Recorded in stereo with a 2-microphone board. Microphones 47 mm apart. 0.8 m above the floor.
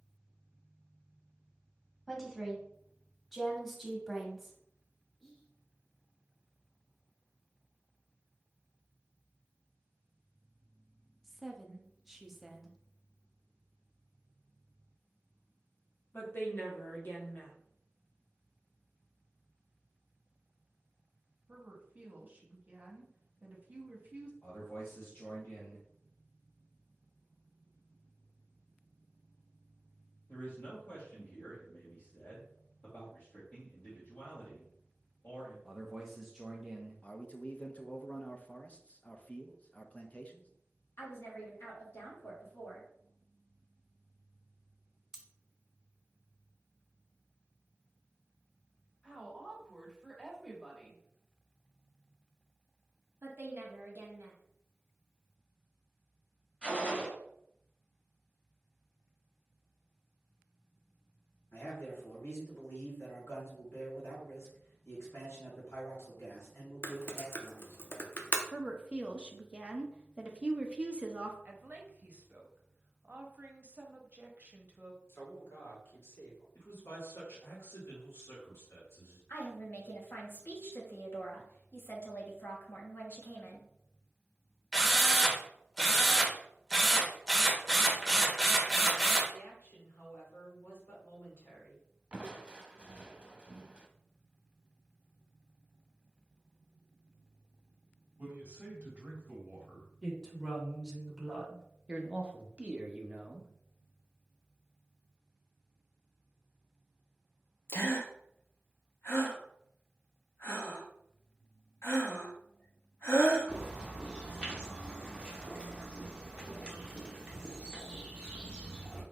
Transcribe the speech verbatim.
twenty-three. German stewed brains. Seven, she said. But they never again met. Herbert feels, she began, and if you refuse... Other voices joined in. There is no question here, it may be said, about restricting individuality. Or... Other voices joined in. Are we to leave them to overrun our forests, our fields, our plantations? I was never even out of Downport before. How awkward for everybody. But they never again met. I have therefore reason to believe that our guns will bear without risk the expansion of the pyroxyle gas and will prove excellent. Herbert feels, she began, that if you refuse his offer... At length he spoke, offering some objection to a... So will God keep stable. It was by such accidental circumstances... I have been making a fine speech to Theodora, he said to Lady Throckmorton when she came in. The reaction, however, was but momentary. When you say to drink the water... It runs in the blood. You're an awful dear, you know.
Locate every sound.
2.1 s a woman speaking: centre (ahead or behind), 1.8 m
5.2 s whispering: 5° left (ahead or behind), 0.7 m
11.2 s a woman speaking: 5° right (ahead or behind), 0.7 m
16.1 s a woman speaking: 50° left (ahead or behind), 1.4 m
21.5 s a woman speaking: 35° right (ahead or behind), 1.1 m
24.4 s a man speaking: 65° left (ahead or behind), 2 m
30.3 s a man speaking: 50° left (ahead or behind), 1.5 m
35.6 s a man speaking: 5° right (ahead or behind), 0.5 m
37.0 s a man speaking: 30° left (ahead or behind), 0.6 m
41.0 s a woman speaking: 60° left (ahead or behind), 2.5 m
45.1 s cutlery clinking: 15° right (ahead or behind), 0.5 m
49.0 s a woman speaking: 15° left (ahead or behind), 1.8 m
53.2 s a woman speaking: 50° right (ahead or behind), 1.6 m
56.6 s a gunshot: 30° left (ahead or behind), 1.6 m
61.5 s a man speaking: 65° left (ahead or behind), 1.7 m
66.8 s typing on a keyboard: 45° left (ahead or behind), 0.6 m
68.5 s a woman speaking: 25° right (ahead or behind), 0.6 m
71.5 s a woman speaking: 40° right (ahead or behind), 1.0 m
75.1 s a man speaking: 75° left (ahead or behind), 2 m
76.5 s a man speaking: 60° left (ahead or behind), 2.5 m
79.3 s a woman speaking: 55° left (ahead or behind), 1.4 m
84.7 s a drill: 5° left (ahead or behind), 1.4 m
89.3 s a woman speaking: 50° left (ahead or behind), 2.0 m
92.1 s crushing: 25° right (ahead or behind), 0.7 m
98.2 s a man speaking: 40° right (ahead or behind), 2 m
100.0 s a woman speaking: centre (ahead or behind), 2 m
101.9 s a man speaking: 30° right (ahead or behind), 0.8 m
107.7 s a gasp: 60° left (ahead or behind), 0.9 m
113.5 s a bird: 20° right (ahead or behind), 1.3 m